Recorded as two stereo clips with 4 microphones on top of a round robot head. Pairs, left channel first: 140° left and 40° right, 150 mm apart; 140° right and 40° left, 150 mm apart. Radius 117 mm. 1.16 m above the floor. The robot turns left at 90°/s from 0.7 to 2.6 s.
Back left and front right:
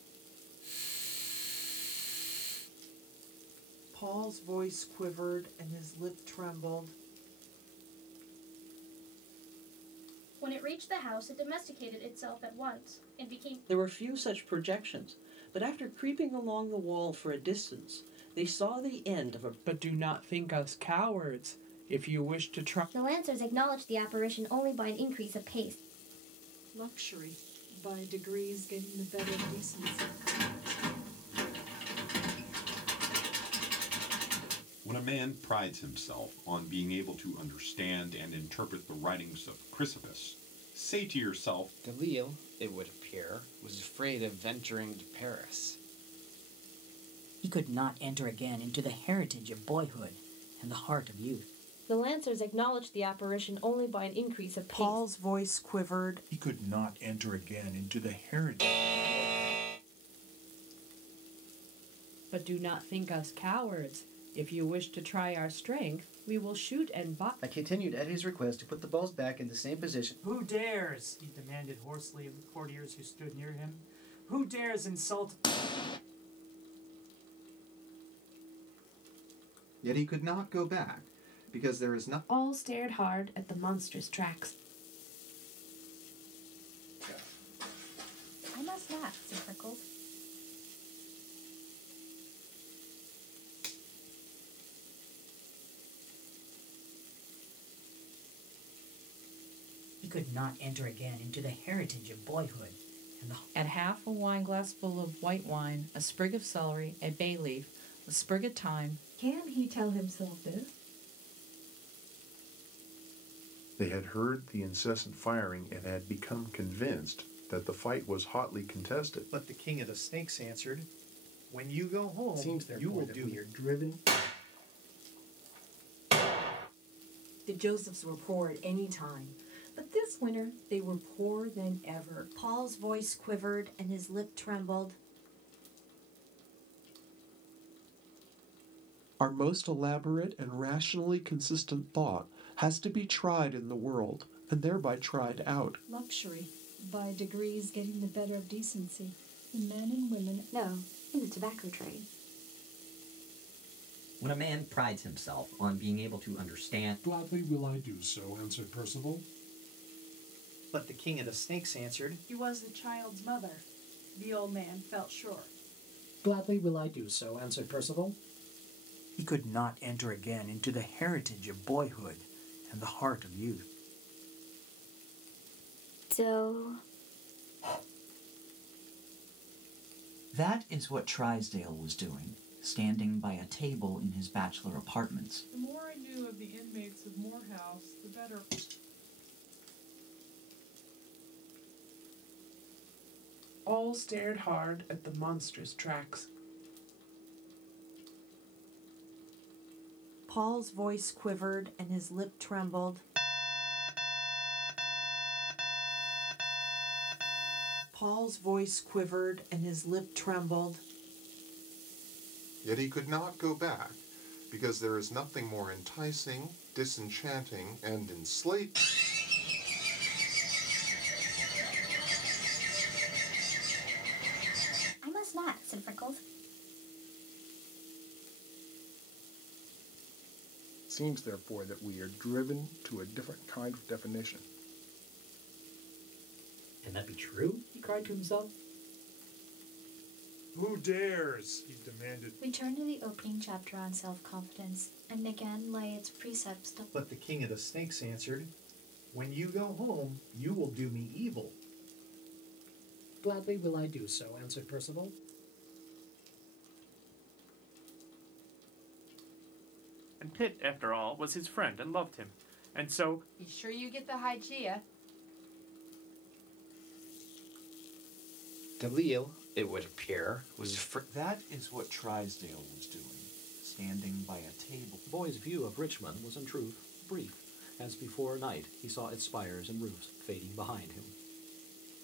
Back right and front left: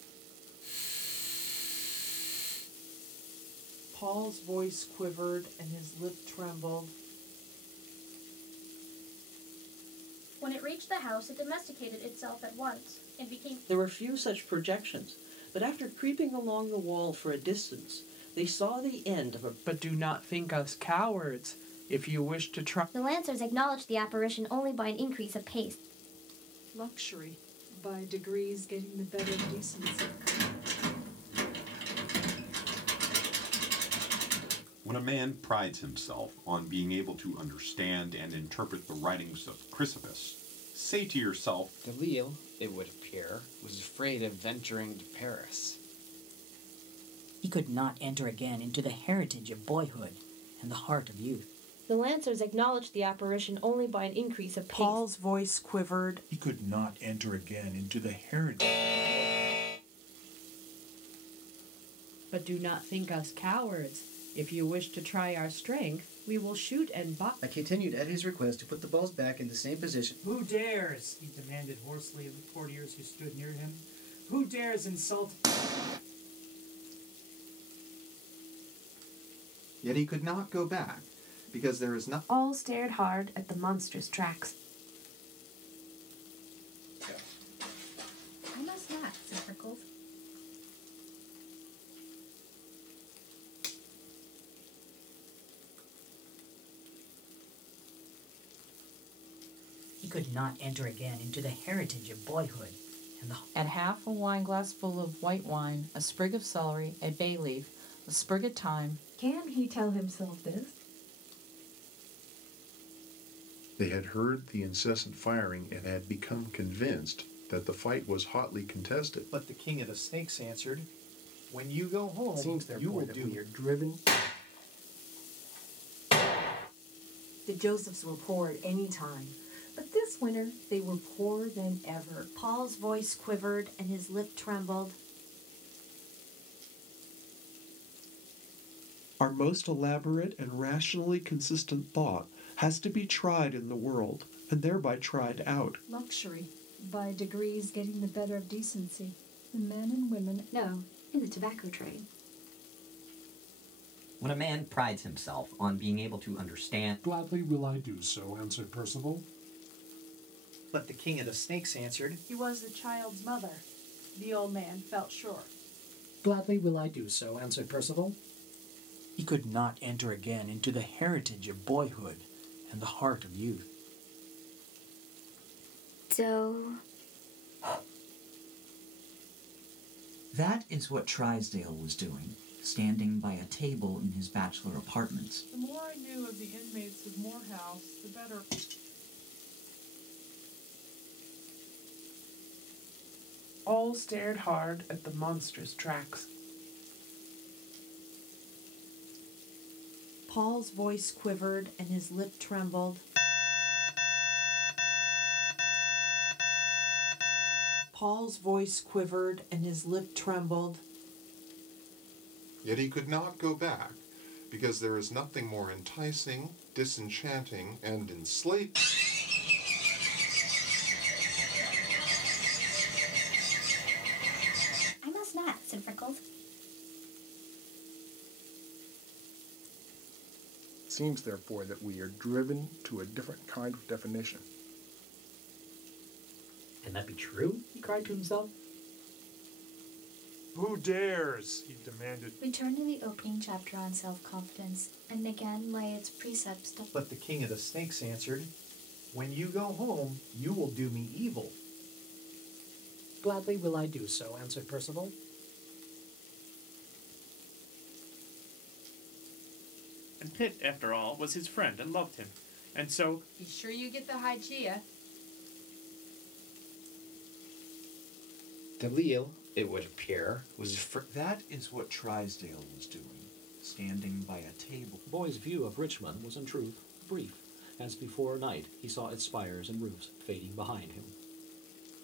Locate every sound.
3.9 s a woman speaking: 30° right, 1.1 m
10.4 s a woman speaking: 60° right, 1.2 m
13.7 s a woman speaking: straight ahead, 1.0 m
19.7 s a woman speaking: 55° right, 0.6 m
22.9 s a woman speaking: 50° right, 1.0 m
26.7 s a woman speaking: 55° right, 1.1 m
29.2 s a rattle: 40° left, 1.1 m
34.9 s a man speaking: 100° left, 0.9 m
41.8 s a man speaking: 90° right, 0.6 m
47.4 s a man speaking: straight ahead, 0.5 m
51.9 s a woman speaking: 85° left, 0.7 m
54.7 s a woman speaking: 175° left, 0.5 m
56.3 s a man speaking: straight ahead, 0.6 m
58.6 s a buzzer: 75° right, 0.9 m
62.3 s a woman speaking: 5° left, 0.5 m
67.4 s a man speaking: 40° left, 0.9 m
70.2 s a man speaking: 135° right, 1.1 m
75.4 s a pop: 95° left, 0.5 m
79.8 s a man speaking: 45° right, 0.6 m
82.3 s a woman speaking: 110° left, 1.0 m
87.0 s footsteps: 35° left, 1.5 m; by 89.5 s 70° right, 1.4 m
88.5 s a woman speaking: 125° right, 1.1 m
93.6 s a finger snap: 130° right, 1.2 m
100.0 s a man speaking: 45° right, 1.3 m
103.5 s a woman speaking: 20° right, 0.7 m
109.2 s a woman speaking: 45° right, 1.5 m
113.8 s a man speaking: 145° right, 0.7 m
119.3 s a man speaking: 15° right, 0.8 m
122.4 s a man speaking: 115° left, 0.9 m
124.1 s a gunshot: 85° right, 1.2 m
127.5 s a woman speaking: 70° right, 1.1 m
132.3 s a woman speaking: 45° right, 1.4 m
139.2 s a man speaking: 100° right, 0.5 m
145.9 s a woman speaking: 80° right, 0.9 m
150.5 s a woman speaking: 115° right, 0.9 m
154.2 s a man speaking: 50° right, 1.5 m
157.0 s a man speaking: 110° left, 0.8 m
160.7 s a man speaking: 5° left, 0.9 m
162.3 s a woman speaking: 40° right, 1.3 m
166.2 s a man speaking: 155° right, 0.7 m
169.2 s a man speaking: 75° left, 0.6 m
176.1 s a woman speaking: 170° right, 0.6 m
177.6 s breathing: 115° left, 0.7 m
180.3 s a man speaking: 25° left, 1.3 m
185.5 s a woman speaking: 45° right, 1.4 m
188.5 s dishes clattering: 65° right, 1.2 m
193.7 s a woman speaking: 60° right, 1.3 m
200.3 s a woman speaking: 115° right, 0.5 m
203.2 s an alarm: 125° right, 0.7 m
207.9 s a woman speaking: 15° right, 0.9 m
212.6 s a man speaking: 20° left, 1.1 m
218.8 s a bird: 5° right, 0.9 m
225.0 s a woman speaking: 100° right, 1.2 m
230.9 s a man speaking: 95° left, 0.5 m
236.8 s a man speaking: 55° right, 1.2 m
240.6 s a man speaking: 135° left, 0.7 m
242.4 s a woman speaking: 10° left, 1.1 m
246.9 s a man speaking: 35° right, 1.1 m
253.2 s a man speaking: 135° left, 0.8 m
260.2 s a man speaking: 120° right, 0.7 m
263.4 s a woman speaking: 140° right, 0.9 m
268.8 s a man speaking: 135° right, 0.8 m
271.1 s a man speaking: 115° right, 1.1 m
275.1 s a man speaking: 65° left, 0.7 m